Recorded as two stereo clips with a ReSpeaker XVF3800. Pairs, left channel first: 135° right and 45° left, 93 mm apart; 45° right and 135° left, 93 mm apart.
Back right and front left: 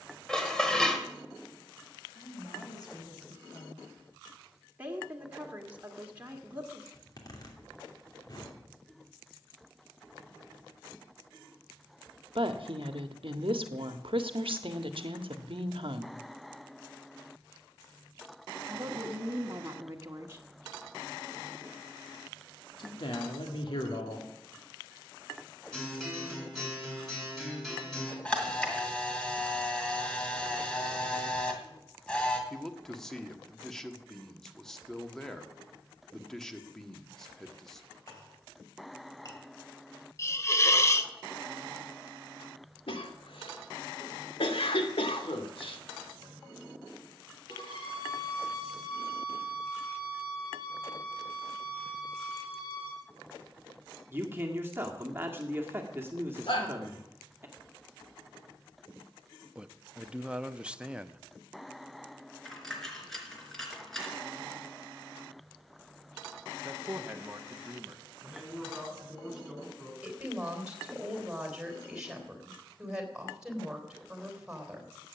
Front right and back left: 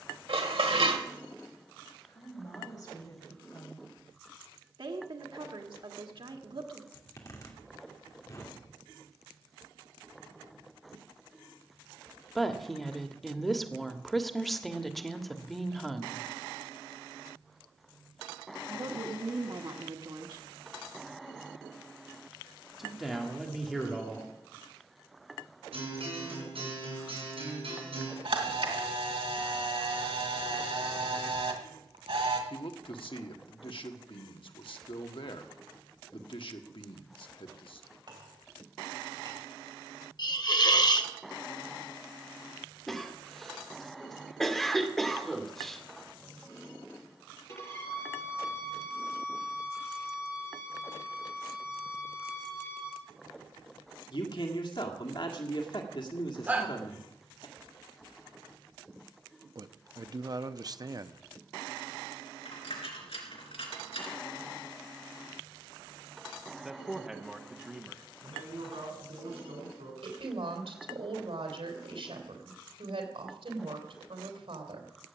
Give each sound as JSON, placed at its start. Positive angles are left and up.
{"t": 0.3, "sound": "dishes clattering", "azimuth_deg": 140, "distance_m": 1.8}
{"t": 2.1, "sound": "a woman speaking", "azimuth_deg": -90, "distance_m": 4.5}
{"t": 4.8, "sound": "a woman speaking", "azimuth_deg": 115, "distance_m": 2.0}
{"t": 6.9, "sound": "a zipper", "azimuth_deg": -95, "distance_m": 2.5}
{"t": 12.3, "sound": "a woman speaking", "azimuth_deg": 45, "distance_m": 1.2}
{"t": 18.7, "sound": "a woman speaking", "azimuth_deg": 105, "distance_m": 1.3}
{"t": 22.8, "sound": "a man speaking", "azimuth_deg": -135, "distance_m": 2.0}
{"t": 25.7, "sound": "a guitar", "azimuth_deg": 140, "distance_m": 9.0}
{"t": 28.2, "sound": "a camera shutter", "azimuth_deg": 145, "distance_m": 2.5}
{"t": 32.5, "sound": "a man speaking", "azimuth_deg": -50, "distance_m": 1.3}
{"t": 38.1, "sound": "a clink", "azimuth_deg": 175, "distance_m": 3.5}
{"t": 40.2, "sound": "a hiss", "azimuth_deg": -80, "distance_m": 0.8}
{"t": 42.9, "sound": "a cough", "azimuth_deg": -130, "distance_m": 2.0}
{"t": 47.5, "sound": "a violin", "azimuth_deg": -105, "distance_m": 7.5}
{"t": 54.1, "sound": "a man speaking", "azimuth_deg": -20, "distance_m": 1.9}
{"t": 56.5, "sound": "a shout", "azimuth_deg": -155, "distance_m": 3.0}
{"t": 59.5, "sound": "a man speaking", "azimuth_deg": 120, "distance_m": 0.7}
{"t": 62.5, "sound": "a dropped coin", "azimuth_deg": -50, "distance_m": 3.0}
{"t": 66.7, "sound": "a man speaking", "azimuth_deg": 70, "distance_m": 1.1}
{"t": 68.2, "sound": "a man speaking", "azimuth_deg": 135, "distance_m": 9.0}
{"t": 70.0, "sound": "a woman speaking", "azimuth_deg": 125, "distance_m": 3.5}